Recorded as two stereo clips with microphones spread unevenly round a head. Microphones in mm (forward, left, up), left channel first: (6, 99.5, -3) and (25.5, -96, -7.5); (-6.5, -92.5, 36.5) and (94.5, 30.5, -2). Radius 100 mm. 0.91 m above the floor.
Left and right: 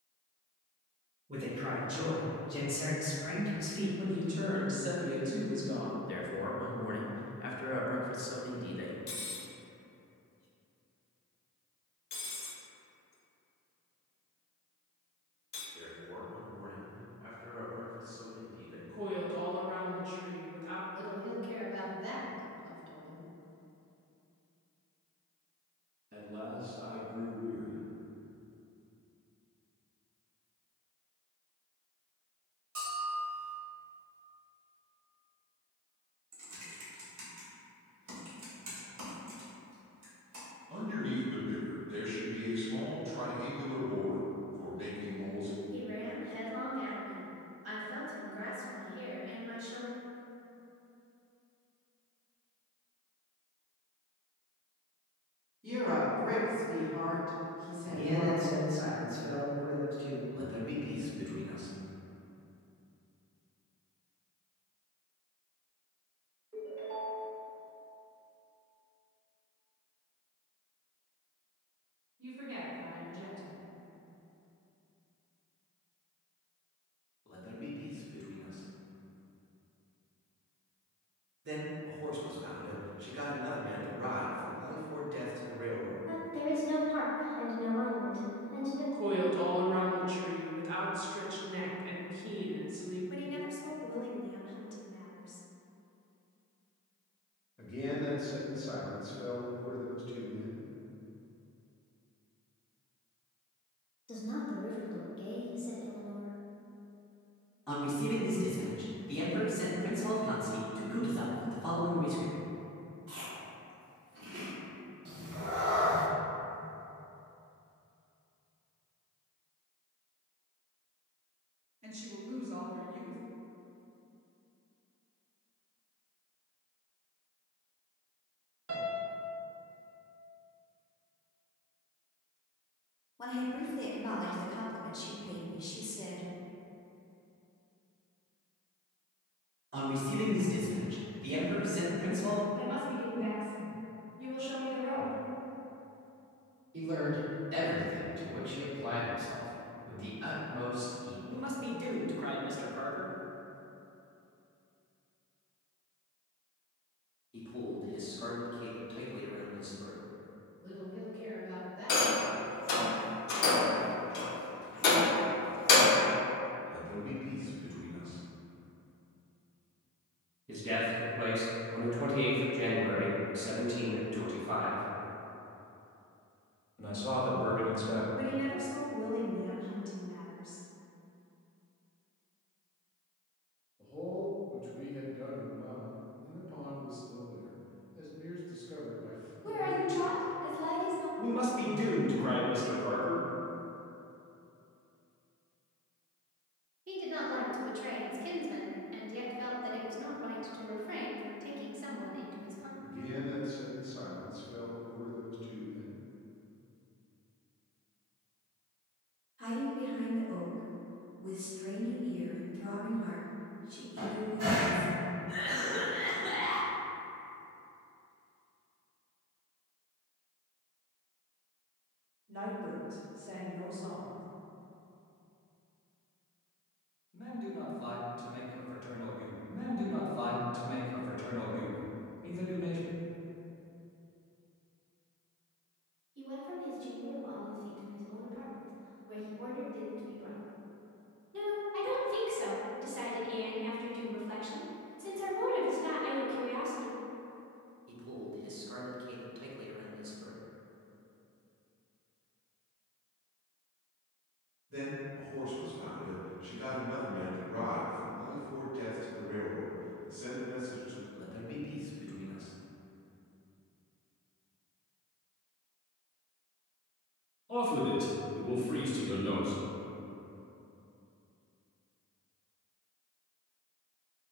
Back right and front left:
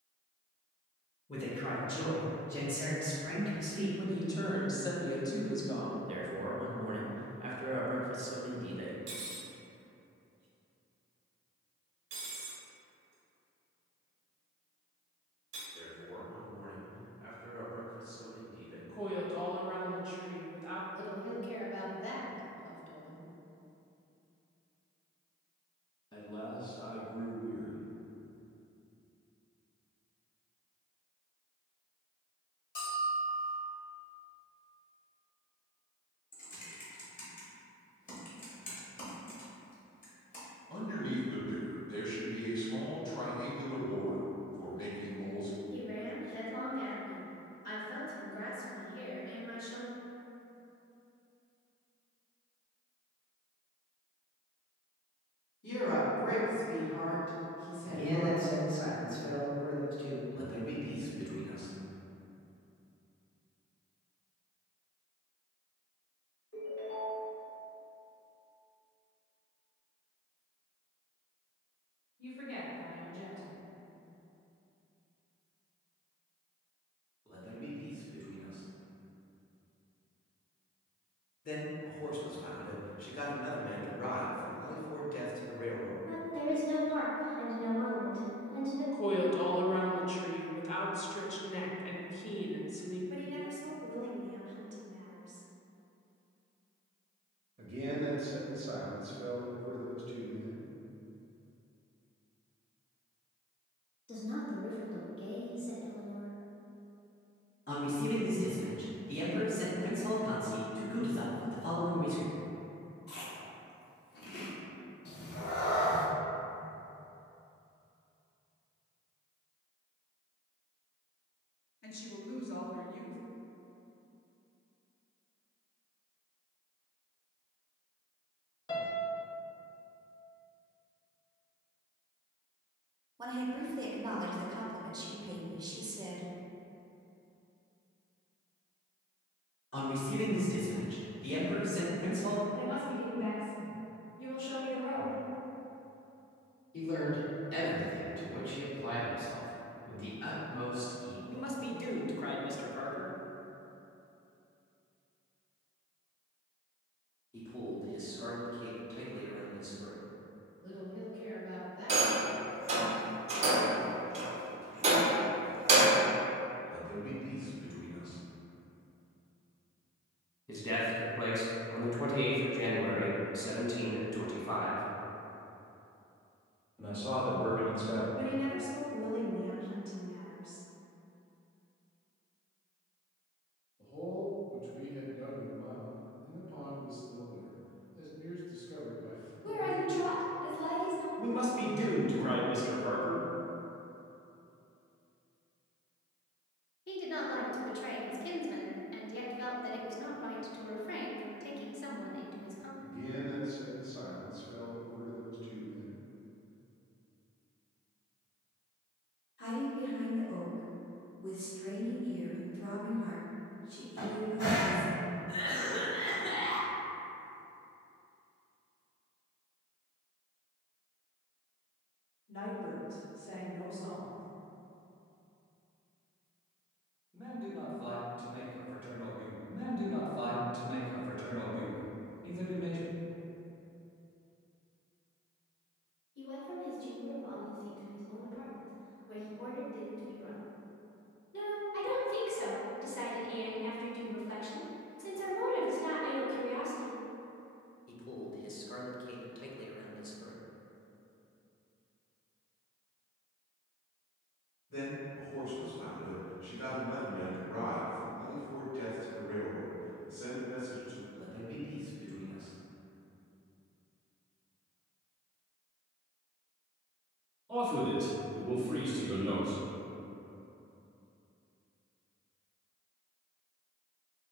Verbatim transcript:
With a cry of joy, Genseric sprang to his feet. When he turned, Sepia too was gone. Therefore, one morning, after a breakfast of Indile, Therefore, one morning, after a breakfast so indeed, coiled all around the tree without. Little he'll care about that, Olaf told him. At last I grew weary. Underneath the bitter, there should be a small triangular board for making moles. He ran headlong at me. I felt him grasp my hair and my shoulder. You're a brick, sweetheart, he said. Again that sad silence fell over those two. Let there be peace between us. You forget that I am gentle. Let there be peace between us. Then a horse was found, and she got another man to ride from Hollyford Death to the railroad. But there is no park and no monument, and no. Coiled all around the tree with outstretched neck and keen and sleep. But he never spoke willingly on hunting matters. Again that sudden silence fell over those two men. Does not the river look gay? Said Eleanor. On receiving this dispatch, the Emperor sent Prince Volkansky to Kutuzov with the following reason. And she will lose all her youth. When I had briefly acknowledged the compliment she paid me, she said, on receiving this dispatch, the Emperor sent Prince Vol. I must be getting back soon. You will show me the road. He learned everything to which he applied himself with the utmost ease. You must be doomed, cried Mister Parker. He pulled his scarlet cape tightly around his throat. Little he'll care about that. Let there be peace between us. His death took place on the twenty-eighth of January, seventeen twenty-five. And I saw the Bergen step. But he never spoke willingly on hunting matters. The hole which we had dug a mile in the pond was still there, as Mears discovered by. Where are you, Trot? His leg is not. We must be doomed, cried Mister Parker. He did not like to betray his kinsman, and yet felt that it was not right to refrain from taking someone into his company. Again that sudden silence fell over those two men. Hiding behind the oak, with straining ear and throbbing heart, she eagerly listened. Night birds sang no song. Men do not fight to make a fraternal goop. Men do not fight to make a fraternal goop. Neither do nations. He went from his junior volume seat to his own apartment, where he ordered dinner to be brought. No, I don't think so, decided Anne after due reflection, since our motive is not idle curiosity. He pulled his scarlet cape tightly around his throat. Then a horse was found, and she got another man to ride from Hollyford Death to the railroad and send a message to. Let there be peace between us. Off with it. It will freeze to your nose.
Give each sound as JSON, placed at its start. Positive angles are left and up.
{"t": 1.3, "sound": "a man speaking", "azimuth_deg": -90, "distance_m": 0.8}
{"t": 4.0, "sound": "a woman speaking", "azimuth_deg": -55, "distance_m": 0.7}
{"t": 6.1, "sound": "a man speaking", "azimuth_deg": 65, "distance_m": 0.6}
{"t": 9.1, "sound": "cutlery clinking", "azimuth_deg": 55, "distance_m": 0.7}
{"t": 15.7, "sound": "a man speaking", "azimuth_deg": -155, "distance_m": 1.1}
{"t": 18.9, "sound": "a woman speaking", "azimuth_deg": -55, "distance_m": 0.6}
{"t": 20.9, "sound": "a woman speaking", "azimuth_deg": -80, "distance_m": 0.9}
{"t": 26.1, "sound": "a man speaking", "azimuth_deg": -65, "distance_m": 1.1}
{"t": 32.8, "sound": "a bell", "azimuth_deg": -100, "distance_m": 1.6}
{"t": 36.3, "sound": "typing on a keyboard", "azimuth_deg": -90, "distance_m": 1.1}
{"t": 40.7, "sound": "a man speaking", "azimuth_deg": -65, "distance_m": 1.0}
{"t": 45.7, "sound": "a woman speaking", "azimuth_deg": -95, "distance_m": 1.4}
{"t": 55.6, "sound": "a woman speaking", "azimuth_deg": -125, "distance_m": 1.4}
{"t": 57.9, "sound": "a man speaking", "azimuth_deg": -90, "distance_m": 1.9}
{"t": 60.3, "sound": "a man speaking", "azimuth_deg": -105, "distance_m": 1.0}
{"t": 66.5, "sound": "a ringtone", "azimuth_deg": -140, "distance_m": 1.4}
{"t": 72.2, "sound": "a woman speaking", "azimuth_deg": -115, "distance_m": 1.7}
{"t": 77.2, "sound": "a man speaking", "azimuth_deg": 140, "distance_m": 1.0}
{"t": 81.5, "sound": "a man speaking", "azimuth_deg": -95, "distance_m": 0.9}
{"t": 86.1, "sound": "a woman speaking", "azimuth_deg": 140, "distance_m": 0.8}
{"t": 88.9, "sound": "a woman speaking", "azimuth_deg": -80, "distance_m": 0.6}
{"t": 93.1, "sound": "a woman speaking", "azimuth_deg": 75, "distance_m": 0.7}
{"t": 97.6, "sound": "a man speaking", "azimuth_deg": 25, "distance_m": 0.5}
{"t": 104.1, "sound": "a woman speaking", "azimuth_deg": 160, "distance_m": 0.7}
{"t": 107.7, "sound": "a man speaking", "azimuth_deg": -175, "distance_m": 1.4}
{"t": 113.1, "sound": "chewing", "azimuth_deg": -110, "distance_m": 0.8}
{"t": 115.0, "sound": "a cat meowing", "azimuth_deg": -120, "distance_m": 0.5}
{"t": 121.8, "sound": "a woman speaking", "azimuth_deg": -130, "distance_m": 0.6}
{"t": 128.7, "sound": "a piano", "azimuth_deg": -70, "distance_m": 0.6}
{"t": 133.2, "sound": "a woman speaking", "azimuth_deg": 35, "distance_m": 0.6}
{"t": 139.7, "sound": "a man speaking", "azimuth_deg": -130, "distance_m": 2.0}
{"t": 142.5, "sound": "a woman speaking", "azimuth_deg": -110, "distance_m": 1.4}
{"t": 146.7, "sound": "a man speaking", "azimuth_deg": -125, "distance_m": 1.6}
{"t": 151.3, "sound": "a man speaking", "azimuth_deg": -105, "distance_m": 0.6}
{"t": 157.3, "sound": "a man speaking", "azimuth_deg": 150, "distance_m": 1.0}
{"t": 160.6, "sound": "a woman speaking", "azimuth_deg": 180, "distance_m": 1.1}
{"t": 161.9, "sound": "a rattle", "azimuth_deg": 70, "distance_m": 0.6}
{"t": 166.7, "sound": "a man speaking", "azimuth_deg": -140, "distance_m": 1.1}
{"t": 170.5, "sound": "a man speaking", "azimuth_deg": -55, "distance_m": 0.9}
{"t": 176.8, "sound": "a man speaking", "azimuth_deg": 145, "distance_m": 0.8}
{"t": 178.2, "sound": "a woman speaking", "azimuth_deg": 165, "distance_m": 0.9}
{"t": 183.8, "sound": "a man speaking", "azimuth_deg": -175, "distance_m": 1.2}
{"t": 189.4, "sound": "a woman speaking", "azimuth_deg": 165, "distance_m": 0.6}
{"t": 191.2, "sound": "a man speaking", "azimuth_deg": -100, "distance_m": 0.8}
{"t": 196.9, "sound": "a woman speaking", "azimuth_deg": -120, "distance_m": 0.7}
{"t": 202.8, "sound": "a man speaking", "azimuth_deg": 150, "distance_m": 0.7}
{"t": 209.4, "sound": "a woman speaking", "azimuth_deg": -125, "distance_m": 1.4}
{"t": 214.0, "sound": "a cupboard door", "azimuth_deg": -115, "distance_m": 2.0}
{"t": 215.3, "sound": "a cough", "azimuth_deg": 180, "distance_m": 0.7}
{"t": 222.3, "sound": "a woman speaking", "azimuth_deg": -125, "distance_m": 1.5}
{"t": 227.1, "sound": "a man speaking", "azimuth_deg": 110, "distance_m": 0.8}
{"t": 229.5, "sound": "a man speaking", "azimuth_deg": 170, "distance_m": 0.9}
{"t": 236.2, "sound": "a woman speaking", "azimuth_deg": -110, "distance_m": 1.9}
{"t": 241.3, "sound": "a woman speaking", "azimuth_deg": -105, "distance_m": 1.4}
{"t": 247.9, "sound": "a man speaking", "azimuth_deg": -90, "distance_m": 0.7}
{"t": 254.7, "sound": "a man speaking", "azimuth_deg": -110, "distance_m": 1.4}
{"t": 261.1, "sound": "a man speaking", "azimuth_deg": 100, "distance_m": 0.8}
{"t": 267.5, "sound": "a man speaking", "azimuth_deg": 125, "distance_m": 1.3}